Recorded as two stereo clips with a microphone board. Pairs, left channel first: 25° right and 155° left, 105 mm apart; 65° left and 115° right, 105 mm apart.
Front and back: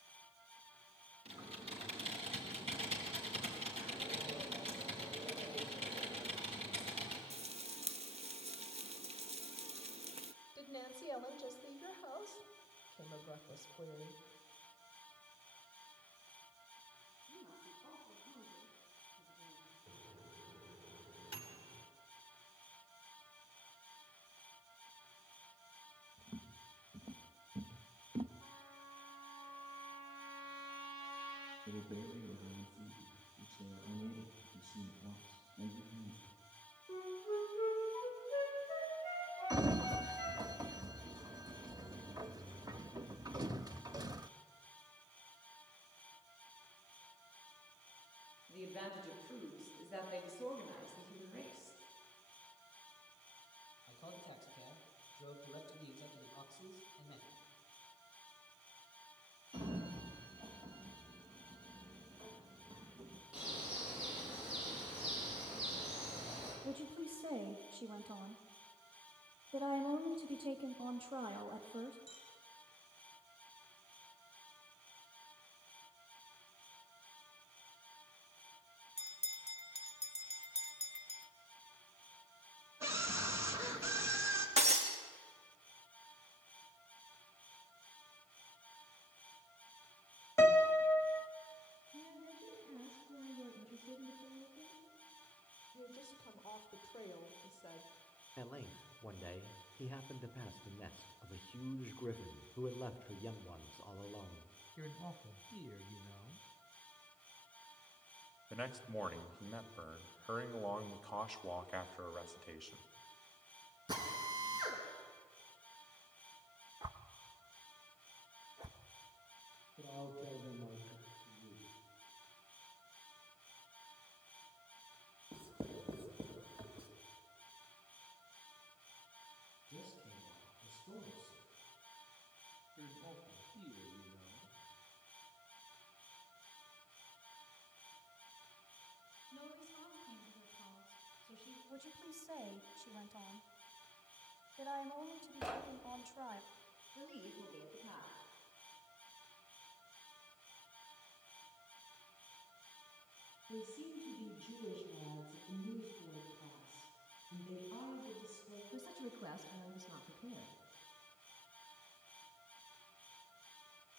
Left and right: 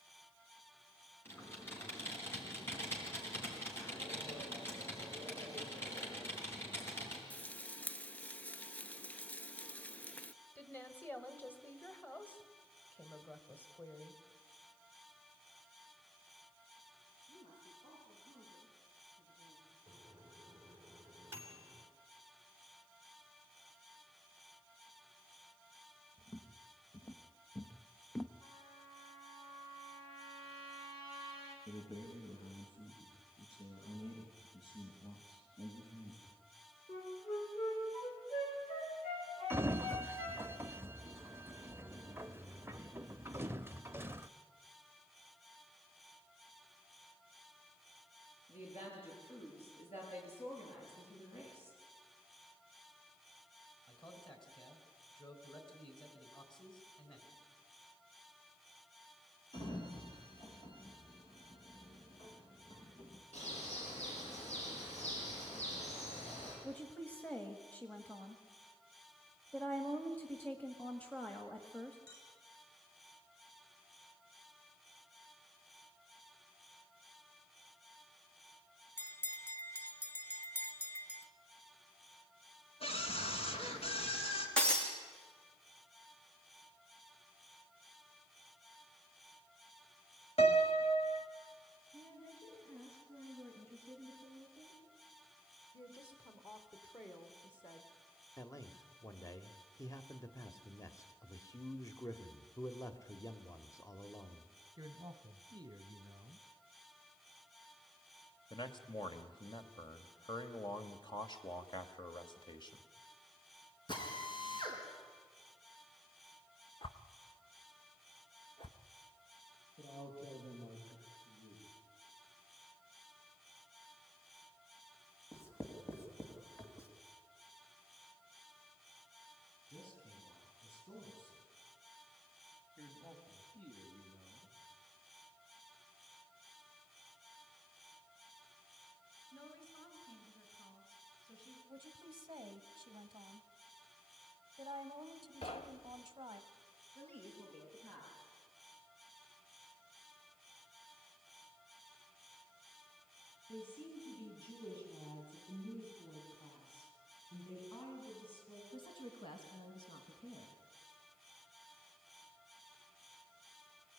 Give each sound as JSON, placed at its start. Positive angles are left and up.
{"t": 1.2, "sound": "typing on a keyboard", "azimuth_deg": 135, "distance_m": 5.5}
{"t": 7.3, "sound": "frying", "azimuth_deg": 140, "distance_m": 0.8}
{"t": 10.6, "sound": "a woman speaking", "azimuth_deg": 5, "distance_m": 1.7}
{"t": 17.3, "sound": "a woman speaking", "azimuth_deg": 105, "distance_m": 6.5}
{"t": 19.9, "sound": "a microwave", "azimuth_deg": 180, "distance_m": 3.0}
{"t": 26.2, "sound": "footsteps", "azimuth_deg": 105, "distance_m": 2.0}
{"t": 28.4, "sound": "a trumpet", "azimuth_deg": 110, "distance_m": 9.0}
{"t": 31.7, "sound": "a man speaking", "azimuth_deg": 105, "distance_m": 3.0}
{"t": 36.9, "sound": "a flute", "azimuth_deg": 40, "distance_m": 7.0}
{"t": 39.5, "sound": "a sliding door", "azimuth_deg": -170, "distance_m": 0.6}
{"t": 43.5, "sound": "a cupboard door", "azimuth_deg": -25, "distance_m": 1.1}
{"t": 48.5, "sound": "a woman speaking", "azimuth_deg": 65, "distance_m": 8.5}
{"t": 53.9, "sound": "a man speaking", "azimuth_deg": 25, "distance_m": 3.5}
{"t": 59.5, "sound": "a sliding door", "azimuth_deg": 115, "distance_m": 4.0}
{"t": 63.3, "sound": "a bird", "azimuth_deg": 75, "distance_m": 9.5}
{"t": 66.6, "sound": "a woman speaking", "azimuth_deg": 140, "distance_m": 1.6}
{"t": 72.1, "sound": "a clink", "azimuth_deg": 10, "distance_m": 3.5}
{"t": 79.0, "sound": "a bell", "azimuth_deg": -5, "distance_m": 0.8}
{"t": 82.8, "sound": "a scream", "azimuth_deg": 90, "distance_m": 4.0}
{"t": 84.6, "sound": "breaking glass", "azimuth_deg": 145, "distance_m": 3.5}
{"t": 90.4, "sound": "a piano", "azimuth_deg": 45, "distance_m": 1.4}
{"t": 91.9, "sound": "a woman speaking", "azimuth_deg": 130, "distance_m": 7.5}
{"t": 95.7, "sound": "a woman speaking", "azimuth_deg": 20, "distance_m": 1.6}
{"t": 98.4, "sound": "a man speaking", "azimuth_deg": 40, "distance_m": 1.3}
{"t": 104.8, "sound": "a man speaking", "azimuth_deg": -100, "distance_m": 1.0}
{"t": 108.5, "sound": "a man speaking", "azimuth_deg": 70, "distance_m": 1.4}
{"t": 113.9, "sound": "a drill", "azimuth_deg": 110, "distance_m": 4.5}
{"t": 116.8, "sound": "a whoosh", "azimuth_deg": 105, "distance_m": 0.9}
{"t": 119.8, "sound": "a man speaking", "azimuth_deg": 90, "distance_m": 7.0}
{"t": 125.3, "sound": "writing", "azimuth_deg": 130, "distance_m": 2.5}
{"t": 129.7, "sound": "a man speaking", "azimuth_deg": 20, "distance_m": 8.5}
{"t": 132.8, "sound": "a man speaking", "azimuth_deg": 140, "distance_m": 3.0}
{"t": 139.3, "sound": "a woman speaking", "azimuth_deg": 20, "distance_m": 4.0}
{"t": 141.7, "sound": "a woman speaking", "azimuth_deg": -150, "distance_m": 1.5}
{"t": 145.4, "sound": "knocking", "azimuth_deg": 70, "distance_m": 1.2}
{"t": 146.9, "sound": "a woman speaking", "azimuth_deg": 140, "distance_m": 6.5}
{"t": 153.5, "sound": "a woman speaking", "azimuth_deg": 20, "distance_m": 8.0}
{"t": 158.7, "sound": "a woman speaking", "azimuth_deg": 105, "distance_m": 3.0}